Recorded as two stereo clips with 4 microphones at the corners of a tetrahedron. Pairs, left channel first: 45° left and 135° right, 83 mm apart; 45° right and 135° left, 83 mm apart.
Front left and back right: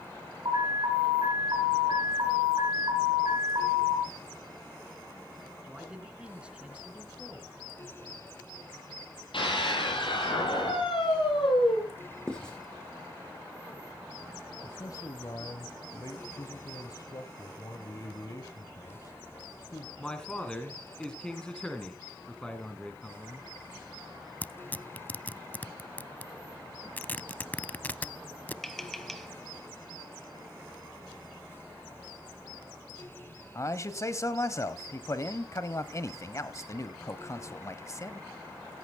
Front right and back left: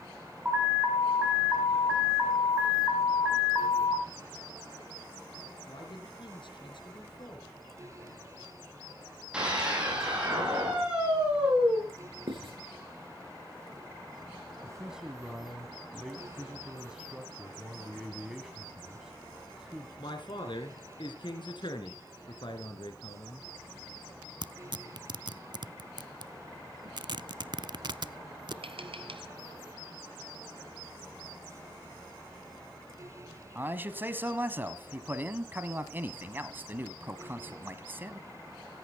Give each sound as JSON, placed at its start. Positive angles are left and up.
{"t": 0.5, "sound": "an alarm", "azimuth_deg": -150, "distance_m": 5.0}
{"t": 5.7, "sound": "a man speaking", "azimuth_deg": -60, "distance_m": 3.5}
{"t": 9.3, "sound": "a scream", "azimuth_deg": 55, "distance_m": 8.0}
{"t": 12.3, "sound": "writing", "azimuth_deg": 125, "distance_m": 4.5}
{"t": 14.6, "sound": "a man speaking", "azimuth_deg": 55, "distance_m": 1.4}
{"t": 20.0, "sound": "a man speaking", "azimuth_deg": -35, "distance_m": 2.5}
{"t": 24.4, "sound": "tearing paper", "azimuth_deg": 115, "distance_m": 0.5}
{"t": 28.6, "sound": "tapping", "azimuth_deg": 130, "distance_m": 1.1}
{"t": 33.5, "sound": "a man speaking", "azimuth_deg": 80, "distance_m": 1.2}